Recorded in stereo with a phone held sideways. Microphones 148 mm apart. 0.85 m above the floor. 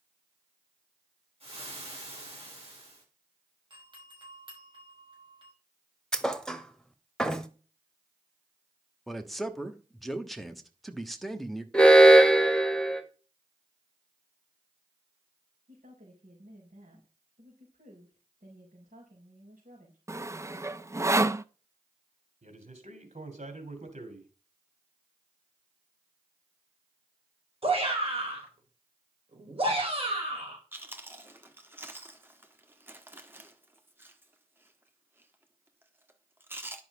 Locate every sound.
1.4 s frying: 40° right (ahead or behind), 8 m
3.7 s a doorbell: 35° right (ahead or behind), 5 m
6.1 s a thud: 5° left (ahead or behind), 1.2 m
9.1 s a man speaking: centre (ahead or behind), 1.5 m
11.7 s an alarm: 5° left (ahead or behind), 1.6 m
15.7 s a woman speaking: 70° right (ahead or behind), 4.5 m
20.1 s sawing: 20° right (ahead or behind), 0.5 m
22.4 s a man speaking: 65° right (ahead or behind), 3 m
27.6 s a shout: 40° right (ahead or behind), 4.5 m
30.7 s chewing: 15° right (ahead or behind), 1.6 m